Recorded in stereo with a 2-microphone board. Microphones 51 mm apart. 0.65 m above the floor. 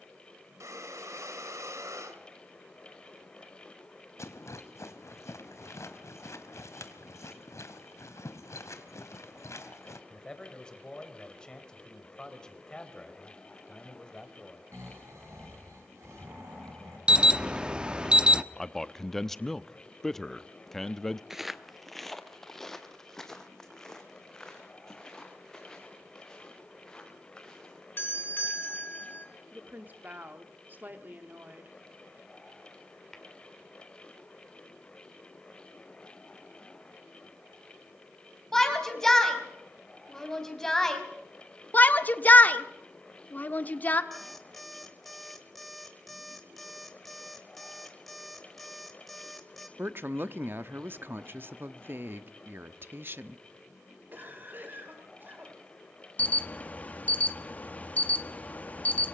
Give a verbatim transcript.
If ever there was a boy who had a chance of being a prodigy cab driving, Tiny was that boy. I bought condensed milk, bitter, canned veg... The prince bowed, slightly annoyed. Why won't you die? Why won't you die? Why won't you die? Why won't you die? Bertram, looking at her, was conscious of a vague irritation.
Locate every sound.
0.6 s breathing: 85° right, 1.6 m
4.2 s a rattle: 70° left (ahead or behind), 1.6 m
10.1 s a man speaking: 15° left (ahead or behind), 3 m
14.7 s snoring: 80° right, 7 m
17.1 s an alarm: 20° right (ahead or behind), 0.7 m
18.6 s a man speaking: 5° left (ahead or behind), 0.6 m
21.3 s footsteps: 5° right (ahead or behind), 0.6 m; by 27.9 s 15° left (ahead or behind), 6 m
28.0 s a doorbell: 45° left (ahead or behind), 2.5 m
29.5 s a woman speaking: 40° right (ahead or behind), 1.7 m
33.1 s tapping: 10° left (ahead or behind), 2.5 m
38.5 s a shout: 10° left (ahead or behind), 3.5 m
41.7 s a shout: 35° left (ahead or behind), 1.3 m
44.1 s an alarm clock: centre (ahead or behind), 1.7 m
49.8 s a woman speaking: 45° right (ahead or behind), 0.8 m
54.1 s a cough: 40° right (ahead or behind), 3 m
56.2 s an alarm: 30° left (ahead or behind), 1.2 m